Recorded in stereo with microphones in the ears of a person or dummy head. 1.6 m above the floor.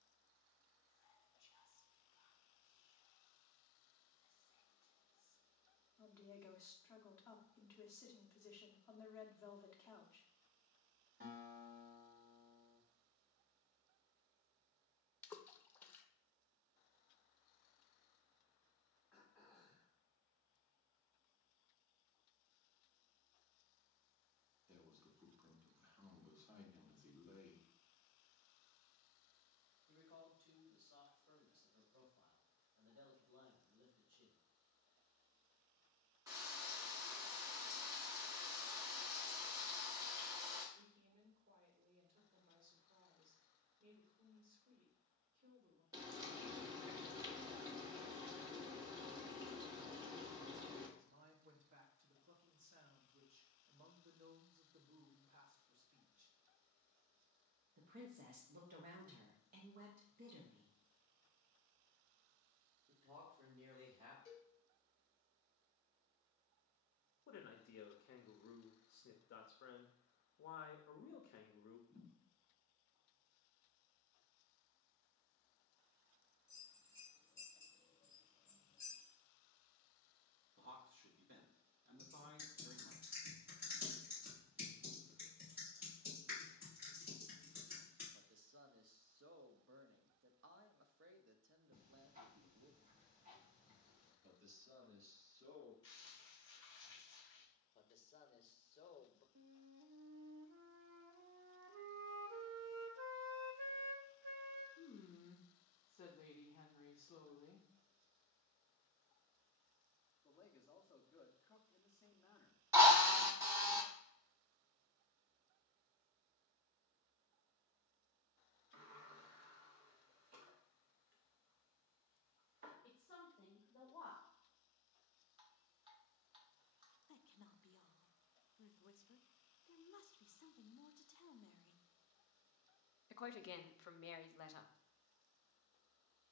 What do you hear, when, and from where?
0.9 s whispering: 35° left (ahead or behind), 0.8 m
6.0 s a woman speaking: 20° left (ahead or behind), 1.1 m
11.2 s a guitar: 45° right (ahead or behind), 1.6 m
15.2 s a splash: 10° left (ahead or behind), 0.5 m
19.1 s throat clearing: 5° left (ahead or behind), 1.6 m
24.7 s a man speaking: 10° right (ahead or behind), 1.0 m
29.9 s a man speaking: 85° right, 1.7 m
36.3 s frying: 15° right (ahead or behind), 0.7 m
40.8 s a woman speaking: 40° right (ahead or behind), 1.4 m
45.9 s frying: 25° right (ahead or behind), 0.9 m
51.0 s a man speaking: 40° right (ahead or behind), 0.9 m
57.8 s a woman speaking: 50° right (ahead or behind), 0.5 m
62.9 s a man speaking: 35° right (ahead or behind), 1.4 m
64.2 s a cowbell: 45° left (ahead or behind), 2 m
67.3 s a man speaking: 65° left (ahead or behind), 0.6 m
71.9 s a thud: 15° right (ahead or behind), 1.7 m
76.5 s a bell: 25° left (ahead or behind), 2.5 m
80.6 s a man speaking: 60° right (ahead or behind), 0.9 m
82.0 s typing on a keyboard: 5° right (ahead or behind), 1.7 m
88.1 s a man speaking: 75° right (ahead or behind), 0.6 m
91.7 s ticking: 40° right (ahead or behind), 1.0 m
94.2 s a man speaking: 50° right (ahead or behind), 1.2 m
95.8 s crumpling: 30° left (ahead or behind), 1.5 m
97.8 s a man speaking: 35° left (ahead or behind), 0.6 m
99.3 s a flute: 65° right (ahead or behind), 0.5 m
104.8 s a woman speaking: 40° left (ahead or behind), 0.7 m
110.2 s a man speaking: 20° left (ahead or behind), 0.8 m
112.7 s a drill: 20° right (ahead or behind), 0.7 m
118.7 s a sliding door: 45° right (ahead or behind), 0.6 m
122.8 s a woman speaking: 30° left (ahead or behind), 1.9 m
125.4 s dripping: 25° right (ahead or behind), 0.6 m
127.1 s a woman speaking: 70° left (ahead or behind), 0.5 m
133.1 s a woman speaking: 70° left (ahead or behind), 0.6 m